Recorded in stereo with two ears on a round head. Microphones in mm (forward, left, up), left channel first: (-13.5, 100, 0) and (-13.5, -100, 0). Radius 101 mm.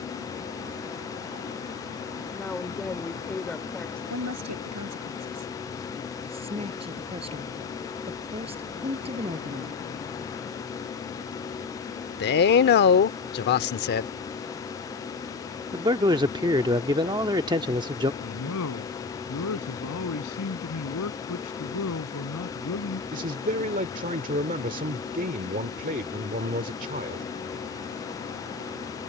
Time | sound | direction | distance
2.3 | a woman speaking | 5° left (ahead or behind) | ?
4.1 | a woman speaking | 85° right | ?
6.2 | a woman speaking | 25° right (ahead or behind) | ?
12.2 | a man speaking | 45° left (ahead or behind) | ?
15.7 | a man speaking | 20° right (ahead or behind) | ?
18.2 | a man speaking | 70° left (ahead or behind) | ?
23.1 | a man speaking | 35° right (ahead or behind) | ?